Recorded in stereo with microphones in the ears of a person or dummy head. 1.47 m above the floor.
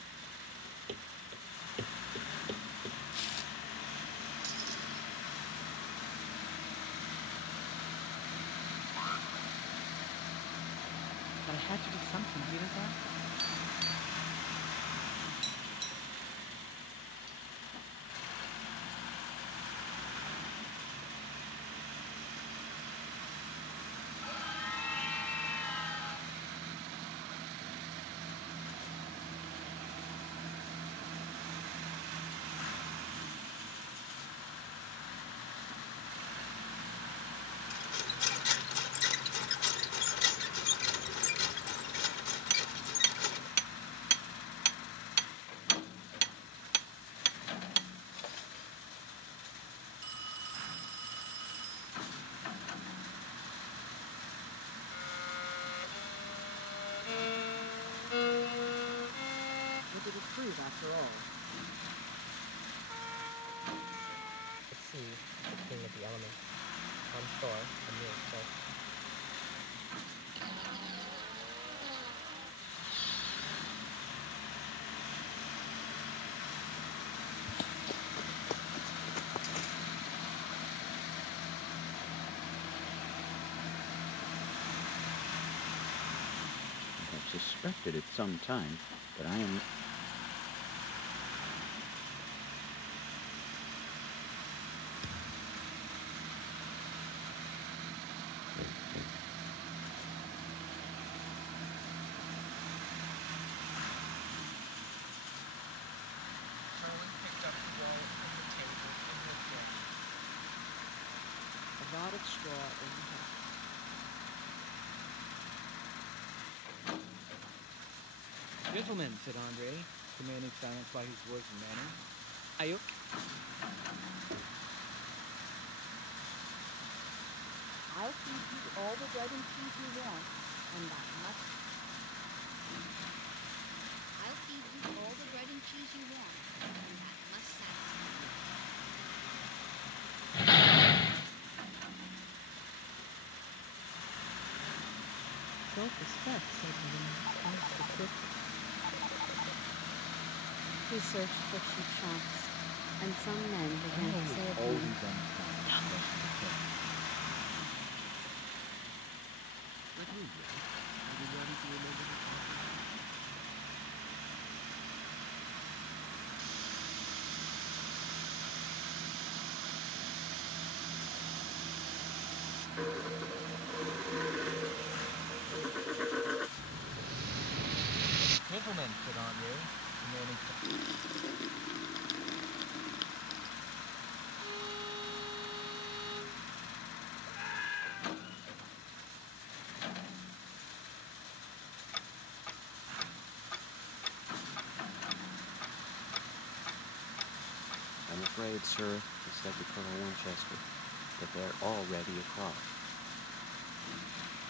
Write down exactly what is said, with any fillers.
But I had to do something, didn't I? What did it prove after all? The sea is the king of the elements. On shore, a mere surf. I have suspected it some time, but I am... Tarling picked up the wallet from the table and looked at it. A lot of straw in the hat. Gentlemen, said Andre, commanding silence by his voice and manner. Ayuk. I'll feed you all the bread and cheese you want, and that must... I'll feed you all the bread and cheese you want, and that must satisfy you. Self-respect, said Williams, awfully quickly. He searched for cheap shots, and some men began to say it to him. Is always unhappy unless he's affectionate. But who, Ray? I do not even remember the author's name. Gentlemen, said Andre, commanding... I'm afraid, sir, he said to Colonel Winchester, that they're already across.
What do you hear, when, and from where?
0.9 s running footsteps: 45° right (ahead or behind); by 3.0 s 25° right (ahead or behind)
3.1 s tearing paper: 50° left (ahead or behind)
4.4 s breaking glass: 80° right
9.0 s an alarm: 15° left (ahead or behind)
11.5 s a man speaking: 25° left (ahead or behind)
13.4 s tapping: 30° right (ahead or behind)
24.2 s a scream: 10° left (ahead or behind)
37.7 s cutlery clinking: 60° left (ahead or behind)
42.5 s hammering: 55° right (ahead or behind)
48.1 s a drawer: 40° left (ahead or behind)
50.0 s a phone ringing: 60° right (ahead or behind)
54.9 s a violin: 65° left (ahead or behind)
59.9 s a man speaking: 65° right (ahead or behind)
62.9 s a trumpet: 10° right (ahead or behind)
64.7 s a man speaking: 30° right (ahead or behind)
70.3 s a zipper: 25° right (ahead or behind)
72.6 s laughter: 10° left (ahead or behind)
77.5 s running footsteps: 45° left (ahead or behind); by 80.2 s 35° left (ahead or behind)
87.0 s a man speaking: 15° left (ahead or behind)
95.0 s a thud: 75° right (ahead or behind)
98.5 s knocking: 70° right (ahead or behind)
106.8 s a woman speaking: 60° right (ahead or behind)
111.8 s a woman speaking: 30° left (ahead or behind)
118.7 s a man speaking: 40° right (ahead or behind)
122.9 s a finger snap: 10° right (ahead or behind)
124.3 s knocking: 60° right (ahead or behind)
127.9 s a woman speaking: 25° right (ahead or behind)
134.1 s a woman speaking: 40° right (ahead or behind)
140.3 s a door slam: 20° left (ahead or behind)
145.7 s a woman speaking: 60° left (ahead or behind)
147.3 s a phone ringing: 60° left (ahead or behind)
150.9 s a woman speaking: 10° left (ahead or behind)
153.9 s a man speaking: 20° right (ahead or behind)
155.7 s whispering: 10° left (ahead or behind)
160.0 s a man speaking: 65° right (ahead or behind)
166.4 s a hiss: 70° right (ahead or behind)
172.8 s a dropped coin: 5° right (ahead or behind)
176.6 s an explosion: 55° right (ahead or behind)
178.5 s a man speaking: 10° right (ahead or behind)
180.6 s a splash: 20° left (ahead or behind)
184.4 s a violin: 25° right (ahead or behind)
187.3 s a scream: 75° left (ahead or behind)
191.9 s ticking: 10° left (ahead or behind)
198.1 s a man speaking: 15° left (ahead or behind)